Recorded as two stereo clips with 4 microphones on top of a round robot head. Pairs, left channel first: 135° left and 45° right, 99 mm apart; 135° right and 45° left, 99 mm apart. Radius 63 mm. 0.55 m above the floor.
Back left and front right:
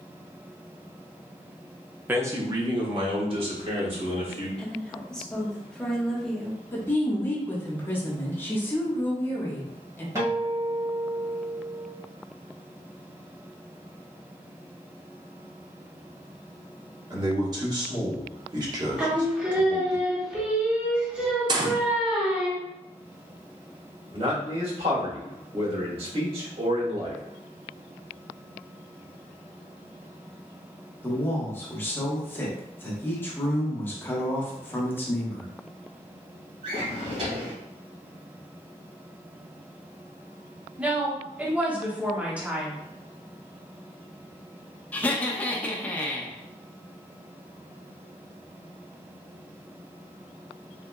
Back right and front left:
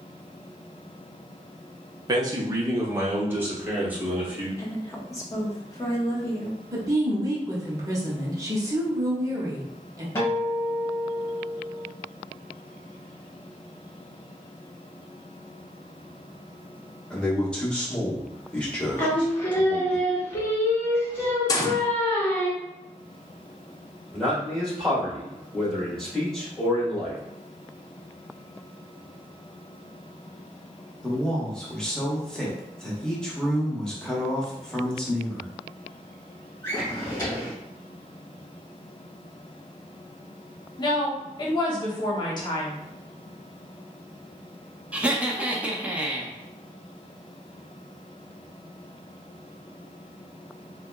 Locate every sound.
2.1 s a man speaking: 20° left, 0.8 m; by 4.5 s 35° right, 2 m
4.6 s a woman speaking: 145° right, 1.1 m
6.7 s a woman speaking: 80° left, 1.1 m
10.2 s a guitar: 85° right, 1.6 m
17.1 s a man speaking: 60° right, 1.3 m
19.0 s singing: 105° right, 1.0 m
21.5 s a gunshot: 85° right, 0.6 m
24.1 s a man speaking: 50° right, 1.9 m
31.0 s a man speaking: 155° left, 1.1 m
36.6 s a drawer: 70° right, 2.0 m
40.8 s a woman speaking: 115° right, 1.0 m
44.9 s laughter: 95° left, 0.6 m